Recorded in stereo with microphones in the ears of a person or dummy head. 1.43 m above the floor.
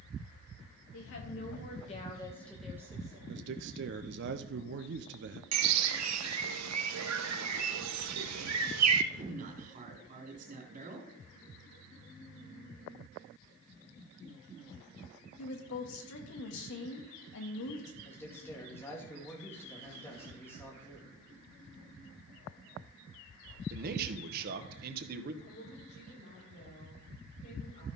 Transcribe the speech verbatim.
They had no more doubt as to their success. As Dick stared, his eyes grew more used to the heavy. Not hard, hard snap barrel. He was both stricken with shame and moved. As Dick stared, his eyes grew more used to the half dusk that he saw clearly. The nation was shocked into the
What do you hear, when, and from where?
0.9 s a woman speaking: 70° left (ahead or behind), 2.5 m; by 3.2 s 20° right (ahead or behind), 2.5 m
3.3 s a man speaking: 60° right (ahead or behind), 0.6 m
5.5 s a bird: 90° right, 1.0 m
9.1 s a man speaking: 40° right (ahead or behind), 3 m
15.4 s a woman speaking: 65° left (ahead or behind), 1.8 m
18.1 s a man speaking: 10° left (ahead or behind), 2 m
23.7 s a man speaking: 50° right (ahead or behind), 1.3 m
25.4 s a woman speaking: 55° left (ahead or behind), 6 m